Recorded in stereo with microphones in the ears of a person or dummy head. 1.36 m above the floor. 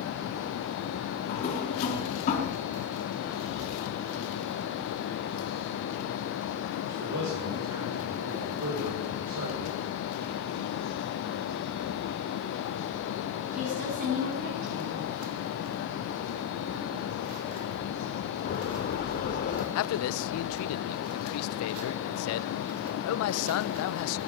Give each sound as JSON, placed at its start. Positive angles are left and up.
{"t": 1.3, "sound": "a drawer", "side_deg": 45, "distance_m": 4.0}
{"t": 6.9, "sound": "a man speaking", "side_deg": -70, "distance_m": 5.5}
{"t": 13.5, "sound": "a woman speaking", "side_deg": -40, "distance_m": 9.5}
{"t": 18.4, "sound": "a door slam", "side_deg": 55, "distance_m": 3.5}
{"t": 19.8, "sound": "a man speaking", "side_deg": 80, "distance_m": 0.5}